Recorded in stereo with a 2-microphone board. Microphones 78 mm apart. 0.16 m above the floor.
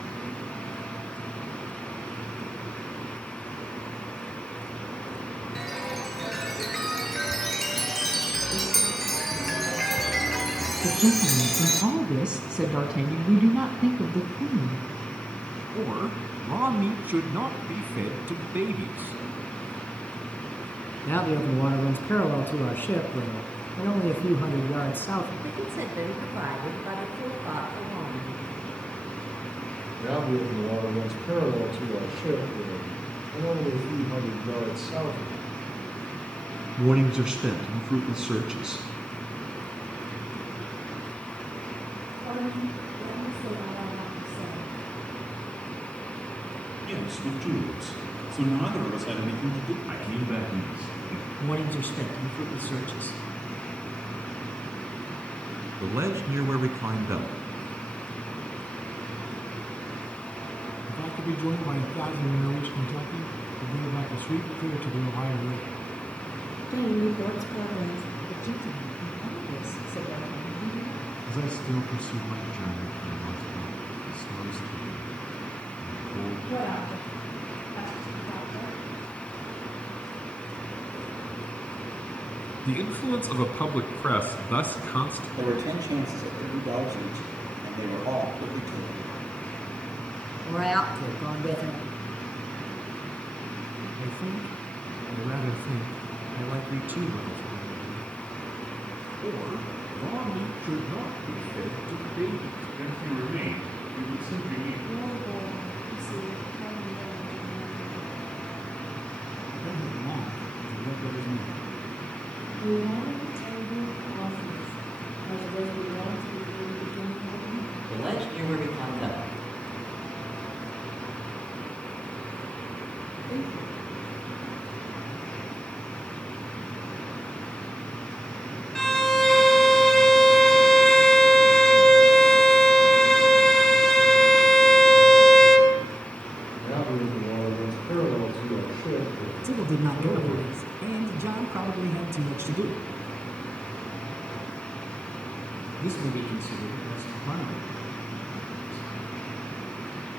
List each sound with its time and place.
5.5 s a chime: 5° left (ahead or behind), 1.4 m
10.8 s a woman speaking: 15° right (ahead or behind), 1.0 m
15.7 s a man speaking: 25° right (ahead or behind), 1.1 m
21.1 s a man speaking: 25° left (ahead or behind), 1.3 m
25.4 s a woman speaking: 35° right (ahead or behind), 2.5 m
30.0 s a man speaking: 5° right (ahead or behind), 4.5 m
36.8 s a man speaking: 10° right (ahead or behind), 1.4 m
42.2 s a woman speaking: 60° right (ahead or behind), 3.5 m
46.9 s a man speaking: 5° right (ahead or behind), 4 m
49.9 s a man speaking: 20° right (ahead or behind), 1.9 m
51.4 s a man speaking: 25° left (ahead or behind), 1.4 m
55.8 s a man speaking: 35° right (ahead or behind), 1.5 m
60.9 s a man speaking: 25° left (ahead or behind), 1.2 m
66.7 s a woman speaking: 50° left (ahead or behind), 2 m
68.3 s a woman speaking: 30° left (ahead or behind), 2.5 m
71.3 s a man speaking: 15° left (ahead or behind), 1.3 m
76.5 s a woman speaking: 55° left (ahead or behind), 3 m
82.7 s a man speaking: 20° left (ahead or behind), 1.2 m
85.4 s a man speaking: 55° right (ahead or behind), 4.5 m
90.5 s a woman speaking: 5° left (ahead or behind), 2 m
94.0 s a man speaking: 25° right (ahead or behind), 1.2 m
99.2 s a man speaking: 25° right (ahead or behind), 1.6 m
102.8 s a man speaking: 15° right (ahead or behind), 9 m
104.8 s a woman speaking: 20° left (ahead or behind), 4.5 m
109.6 s a man speaking: 30° left (ahead or behind), 1.3 m
112.5 s a woman speaking: 30° left (ahead or behind), 5 m
117.9 s a man speaking: 5° right (ahead or behind), 5 m
123.3 s a man speaking: 45° left (ahead or behind), 1.6 m
128.8 s a violin: 5° left (ahead or behind), 1.5 m
136.6 s a man speaking: 75° left (ahead or behind), 7.5 m
139.4 s a man speaking: 35° right (ahead or behind), 1.4 m
145.8 s a man speaking: 30° left (ahead or behind), 1.9 m